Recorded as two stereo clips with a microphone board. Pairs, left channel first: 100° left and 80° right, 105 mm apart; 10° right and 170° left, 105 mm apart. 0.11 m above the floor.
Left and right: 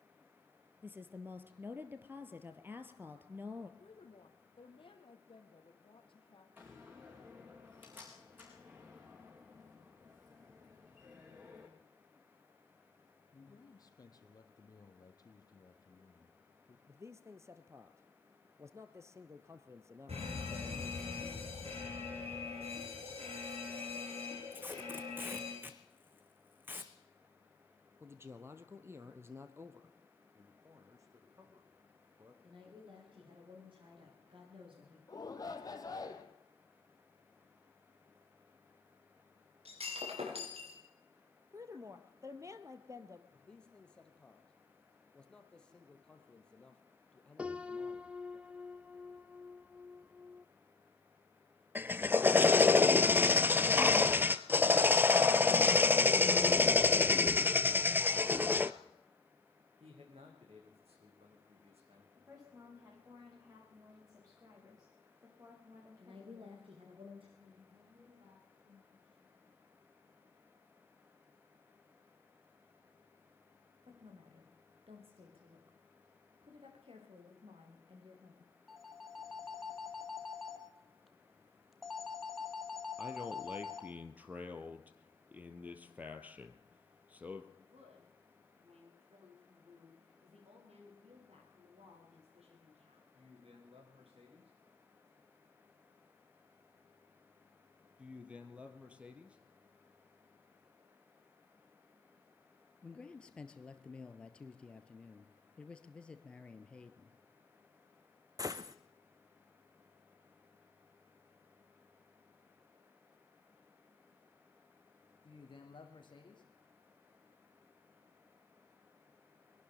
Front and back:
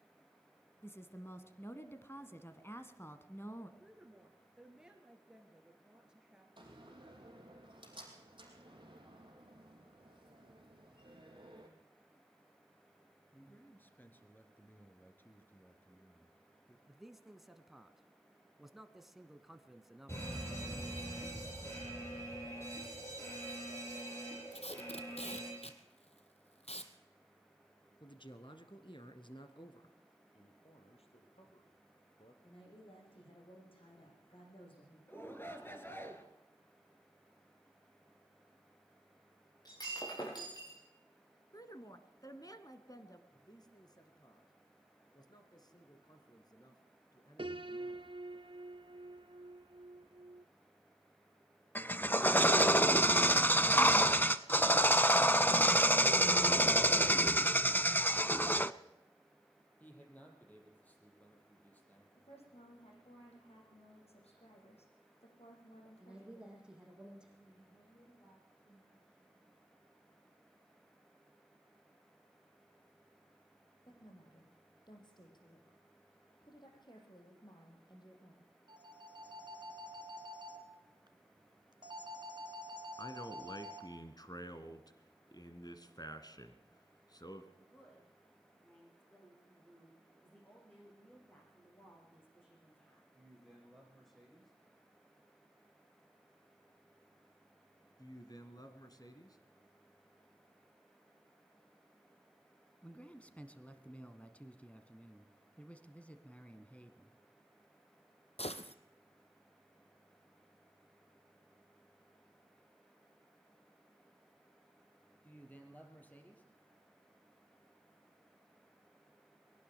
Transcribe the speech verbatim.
This is the most noted deposit of asphalt known. Furthermore, that a man like Benda would want to have Spencer left the meal by Tuesday afternoon. With these things set apart, was not this single confidence enough? Well, the geological era is not over. In the corner stood a cover. What? The night we left, he had a woman tied up. God knows what he... Who does this say? Furthermore, that a man like Benda, these things set apart, was not this single confidence enough to animate He had not been able to sleep on the previous night. The first month had four and a half million subscribers. The fourth more than twenty. The night we left, he had a woman to But no matter, don't stay too long. Put it up carefully with mine and your own. I don't like being trailed in this fashion. So Wood, named William from the room, is the old man who reeled back from the wall against bushes and cattle. Do you then love Mercedes? Do you then love Mercedes? When Graham Spencer left the mill that Tuesday afternoon, it was to visit Marion Hayden. Do you then love Mercedes?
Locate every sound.
0.8 s a woman speaking: 45° right, 1.1 m
3.8 s a woman speaking: 90° left, 2.0 m
6.6 s a door slam: 150° right, 4.5 m
13.3 s a man speaking: 55° left, 2 m
16.9 s a man speaking: 105° right, 1.2 m
20.1 s a fire alarm: 75° right, 7.5 m
24.5 s tape being pulled: 10° right, 1.4 m
28.0 s a man speaking: 20° right, 1.7 m
30.3 s a man speaking: 20° right, 3.5 m
32.4 s a woman speaking: 45° right, 8 m
35.1 s a shout: 55° left, 2.5 m
39.6 s breaking glass: 60° right, 5.5 m
41.5 s a woman speaking: 40° right, 1.4 m
43.3 s a man speaking: 20° left, 2 m
47.4 s a piano: 155° right, 0.6 m
51.8 s a drill: 55° right, 0.5 m
59.8 s a man speaking: 85° right, 5 m
62.1 s a woman speaking: 20° right, 8.5 m
66.0 s a woman speaking: 110° right, 6 m
67.4 s a woman speaking: 60° right, 8 m
73.8 s a woman speaking: 55° right, 4.5 m
78.7 s a phone ringing: 170° right, 1.4 m
83.0 s a man speaking: 15° right, 1.6 m
87.6 s a woman speaking: 80° right, 7.5 m
93.1 s a man speaking: 100° right, 6.5 m
98.0 s a man speaking: 10° right, 1.8 m
102.8 s a man speaking: 40° left, 1.2 m
108.4 s a gunshot: 25° right, 1.0 m
115.2 s a man speaking: 60° left, 3 m